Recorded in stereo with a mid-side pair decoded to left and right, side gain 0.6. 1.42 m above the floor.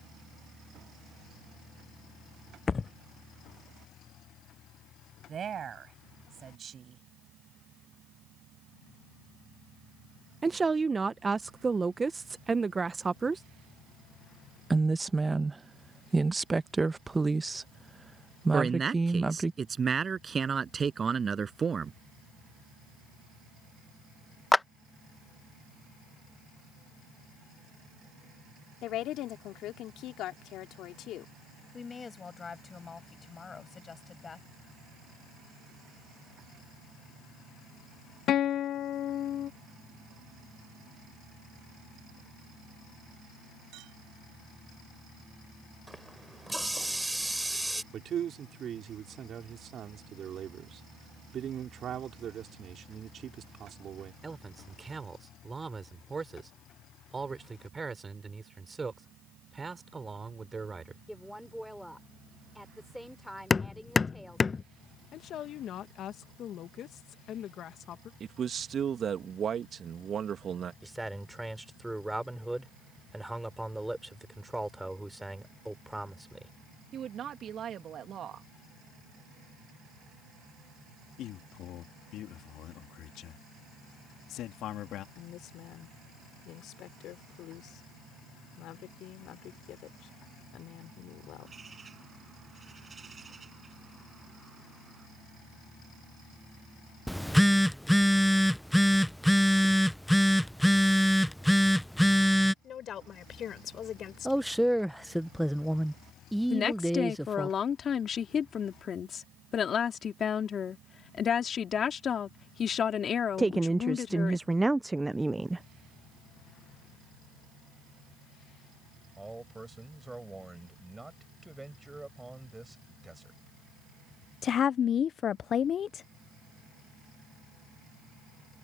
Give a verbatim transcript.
"There," said she. "And shall you not ask the locusts and the grasshoppers?" "And this man, the inspector of police, or in that case, Mabrik its matter cannot take on another form." They raided into Clonkruk and Keegark territory too. "We may as well drive to Amalfi tomorrow," suggested Beth. By twos and threes he would send out his sons to their labors, bidding them travel to their destination in the cheapest possible way. Elephants and camels, llamas and horses, all richly caparisoned in eastern silks, passed along with their rider. "Give one boil up, at the same time adding your tails." "And shall you not ask the locusts and the grasshopper?" It was still that white and wonderful night. He sat entranced through Robin Hood and hung upon the lips of the contralto who sang, "Oh, Promise Me." He would not be liable at law. "You poor, beautiful little creature," said Farmer Brown. "And this man, the inspector of police, Mavriki Mavrikievich, a man he knew well." "No doubt my appearance was against "Oh, sure," said the pleasant woman. The next day, for a long time, she hid from the prince, but at last he found her, and as she dashed off, he shot an arrow. Take an interest in his renouncing them, you mean? "All persons are warned not to venture upon this desert." "To have me for a playmate?"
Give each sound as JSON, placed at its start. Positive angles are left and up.
{"t": 2.7, "sound": "a thud", "azimuth_deg": 25}
{"t": 5.3, "sound": "a woman speaking", "azimuth_deg": -40}
{"t": 10.4, "sound": "a woman speaking", "azimuth_deg": -20}
{"t": 14.7, "sound": "a woman speaking", "azimuth_deg": -15}
{"t": 18.5, "sound": "a man speaking", "azimuth_deg": -30}
{"t": 24.5, "sound": "a clap", "azimuth_deg": 10}
{"t": 28.8, "sound": "a woman speaking", "azimuth_deg": 60}
{"t": 31.7, "sound": "a woman speaking", "azimuth_deg": 30}
{"t": 38.3, "sound": "a guitar", "azimuth_deg": 55}
{"t": 43.7, "sound": "a clink", "azimuth_deg": -70}
{"t": 45.9, "sound": "a running tap", "azimuth_deg": -5}
{"t": 47.9, "sound": "a man speaking", "azimuth_deg": -45}
{"t": 54.2, "sound": "a man speaking", "azimuth_deg": -20}
{"t": 61.1, "sound": "a woman speaking", "azimuth_deg": 0}
{"t": 63.5, "sound": "hammering", "azimuth_deg": 25}
{"t": 65.1, "sound": "a woman speaking", "azimuth_deg": 55}
{"t": 68.2, "sound": "a man speaking", "azimuth_deg": -40}
{"t": 70.8, "sound": "a man speaking", "azimuth_deg": -5}
{"t": 76.9, "sound": "a woman speaking", "azimuth_deg": -45}
{"t": 81.2, "sound": "a man speaking", "azimuth_deg": 60}
{"t": 85.2, "sound": "a woman speaking", "azimuth_deg": 60}
{"t": 91.4, "sound": "a bird", "azimuth_deg": -25}
{"t": 97.1, "sound": "a phone buzzing", "azimuth_deg": 5}
{"t": 102.6, "sound": "a woman speaking", "azimuth_deg": 45}
{"t": 104.2, "sound": "a man speaking", "azimuth_deg": 0}
{"t": 106.5, "sound": "a woman speaking", "azimuth_deg": 40}
{"t": 113.4, "sound": "a woman speaking", "azimuth_deg": -10}
{"t": 119.2, "sound": "a man speaking", "azimuth_deg": -10}
{"t": 124.4, "sound": "a woman speaking", "azimuth_deg": 45}